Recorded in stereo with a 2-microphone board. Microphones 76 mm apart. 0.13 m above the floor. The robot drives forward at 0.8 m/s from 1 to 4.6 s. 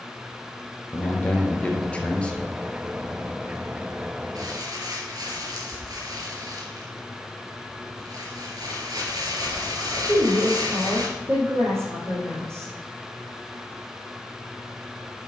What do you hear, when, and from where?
0.9 s a man speaking: 20° left (ahead or behind), 1.8 m; by 2.5 s 15° left (ahead or behind), 2.5 m
4.3 s crumpling: 55° right (ahead or behind), 3 m
10.1 s a woman speaking: 30° right (ahead or behind), 4 m